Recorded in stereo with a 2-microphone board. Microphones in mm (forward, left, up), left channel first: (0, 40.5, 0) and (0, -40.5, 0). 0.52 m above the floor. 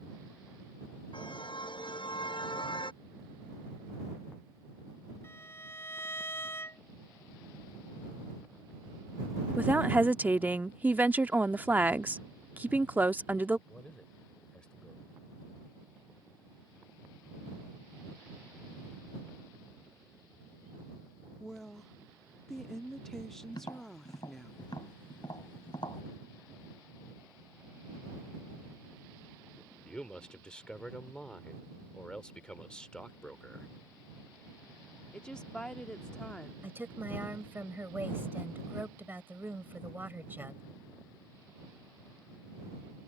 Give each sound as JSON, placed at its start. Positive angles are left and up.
{"t": 1.1, "sound": "a car horn", "side_deg": 75}
{"t": 5.2, "sound": "a violin", "side_deg": 30}
{"t": 9.6, "sound": "a woman speaking", "side_deg": -20}
{"t": 13.7, "sound": "a man speaking", "side_deg": 10}
{"t": 21.4, "sound": "a woman speaking", "side_deg": 5}
{"t": 23.5, "sound": "tapping", "side_deg": 65}
{"t": 29.9, "sound": "a man speaking", "side_deg": 10}
{"t": 35.1, "sound": "a woman speaking", "side_deg": 10}
{"t": 36.6, "sound": "a woman speaking", "side_deg": -25}